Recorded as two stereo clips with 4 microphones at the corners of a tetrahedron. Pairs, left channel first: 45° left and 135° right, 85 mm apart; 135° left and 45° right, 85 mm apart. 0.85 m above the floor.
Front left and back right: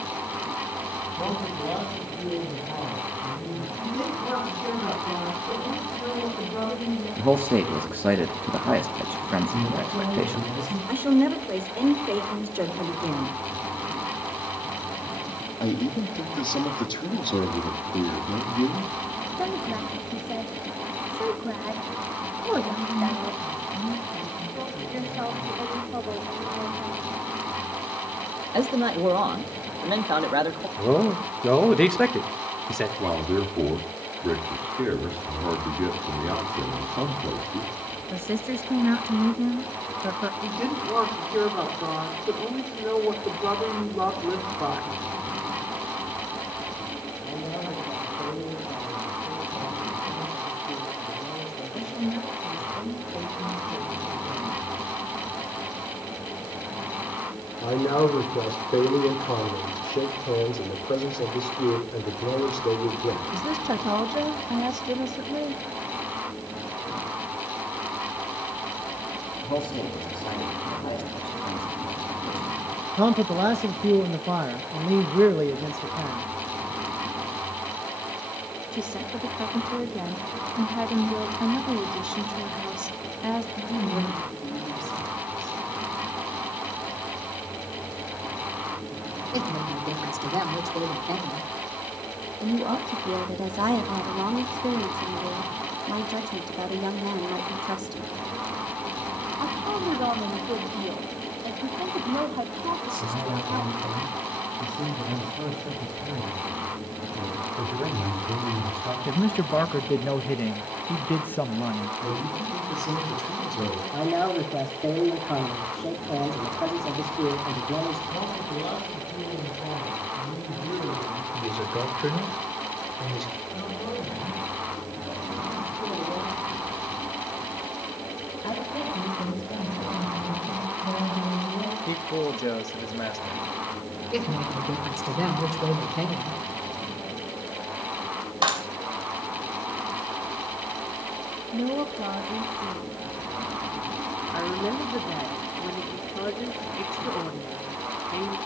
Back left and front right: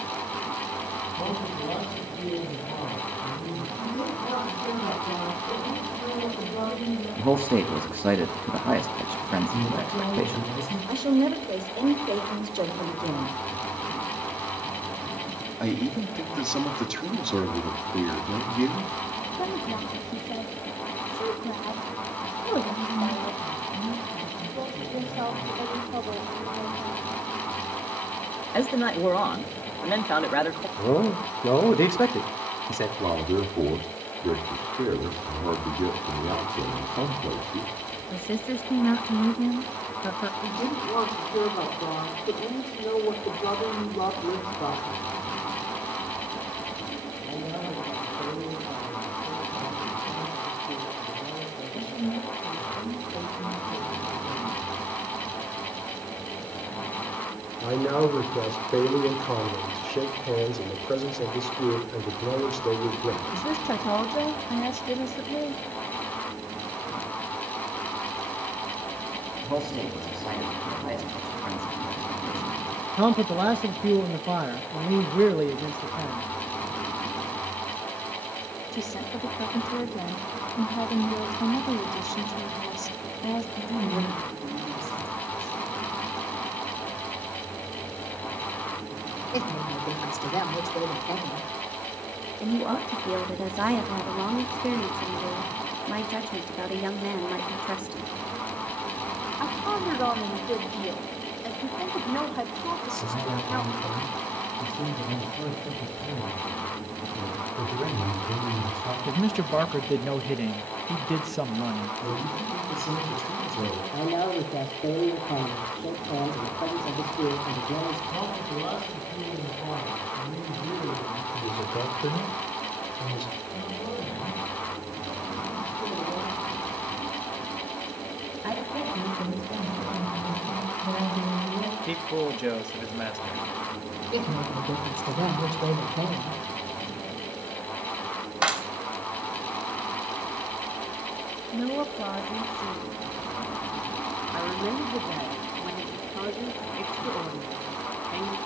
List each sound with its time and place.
1.2 s a man speaking: 115° left, 6 m
3.8 s a woman speaking: 115° left, 9.5 m
7.2 s a man speaking: 90° right, 0.9 m
9.5 s a man speaking: 170° right, 6 m
10.9 s a woman speaking: 70° right, 2.5 m
15.6 s a man speaking: 35° left, 1.4 m
19.4 s a woman speaking: 150° left, 1.4 m
22.7 s a woman speaking: 5° left, 4.5 m
24.5 s a woman speaking: 75° right, 4 m
28.5 s a man speaking: 165° right, 1.3 m
30.8 s a man speaking: 125° left, 1.1 m
33.0 s a man speaking: 75° right, 1.8 m
38.1 s a woman speaking: 175° right, 0.8 m
40.4 s a woman speaking: 150° left, 2.5 m
47.2 s a man speaking: 15° left, 6.5 m
51.7 s a woman speaking: 145° left, 4 m
57.6 s a man speaking: 50° left, 2.5 m
63.3 s a woman speaking: 170° right, 0.9 m
69.4 s a man speaking: 40° left, 6.5 m
73.0 s a man speaking: 100° right, 0.8 m
78.7 s a woman speaking: 150° left, 1.2 m
83.6 s a woman speaking: 15° left, 7 m
89.3 s a woman speaking: 175° right, 1.8 m
92.4 s a woman speaking: 115° right, 1.4 m
99.4 s a woman speaking: 145° right, 1.7 m
103.0 s a man speaking: 165° right, 7.5 m
107.6 s a man speaking: 100° right, 2.5 m
109.0 s a man speaking: 50° left, 0.6 m
112.0 s a man speaking: 85° left, 9.5 m
113.9 s a man speaking: 130° left, 1.9 m
118.1 s a man speaking: 55° left, 7.5 m
121.3 s a man speaking: 140° left, 3 m
123.5 s a man speaking: 100° left, 10 m
128.4 s a woman speaking: 20° left, 6.5 m
131.9 s a man speaking: 30° left, 0.9 m
134.1 s a woman speaking: 45° right, 3 m
138.4 s a clap: 120° right, 3 m
141.5 s a woman speaking: 135° right, 1.1 m
144.3 s a woman speaking: 10° left, 1.1 m